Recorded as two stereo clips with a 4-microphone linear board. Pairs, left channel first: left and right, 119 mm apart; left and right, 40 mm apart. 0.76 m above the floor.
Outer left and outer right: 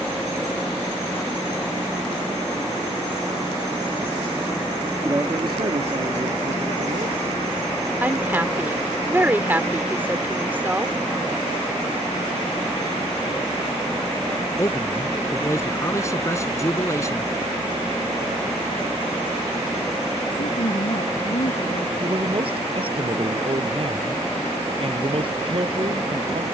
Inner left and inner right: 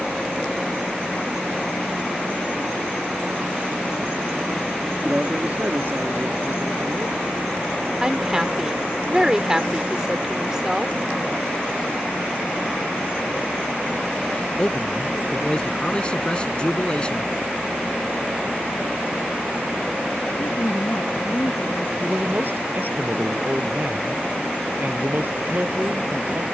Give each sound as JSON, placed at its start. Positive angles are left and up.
{"t": 5.0, "sound": "a man speaking", "side_deg": -25}
{"t": 8.0, "sound": "a woman speaking", "side_deg": -15}
{"t": 14.6, "sound": "a man speaking", "side_deg": 25}
{"t": 20.4, "sound": "a woman speaking", "side_deg": 90}
{"t": 22.0, "sound": "a man speaking", "side_deg": -50}